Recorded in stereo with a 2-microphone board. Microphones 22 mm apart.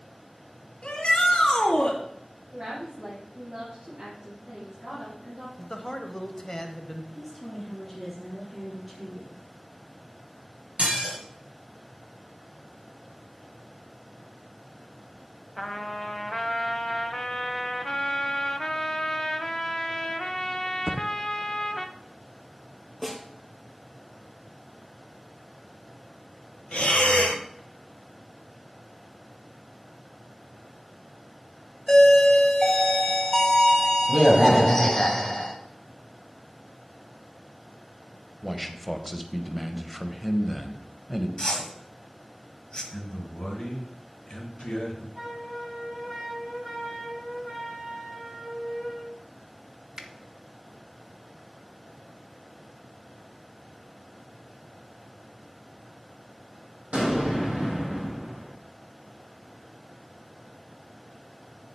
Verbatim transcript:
No! The rabbit's leg loved to act as things got up and off. The heart of little Tad had been... Please tell me how much it is and I will hand it to you. Why should foxes be demanded from him then? And it... And the worry emptied.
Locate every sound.
0.8 s a shout: 55° left (ahead or behind), 2.5 m
2.5 s a woman speaking: 45° right (ahead or behind), 5 m
5.6 s a man speaking: 25° left (ahead or behind), 1.0 m
7.2 s a woman speaking: 5° left (ahead or behind), 6 m
10.8 s dishes clattering: 75° right (ahead or behind), 3.5 m
15.6 s a trumpet: 25° left (ahead or behind), 0.6 m
20.9 s a thud: 70° left (ahead or behind), 0.6 m
23.0 s a snare drum: 10° right (ahead or behind), 2 m
26.7 s breathing: 80° left, 1.1 m
31.9 s a doorbell: 20° left (ahead or behind), 1.9 m
38.4 s a man speaking: centre (ahead or behind), 0.9 m
41.4 s a whoosh: 40° left (ahead or behind), 1.4 m
42.9 s a man speaking: 55° left (ahead or behind), 3 m
45.1 s a flute: 35° right (ahead or behind), 6 m
50.0 s a finger snap: 30° right (ahead or behind), 1.0 m
56.9 s an explosion: 65° right (ahead or behind), 3 m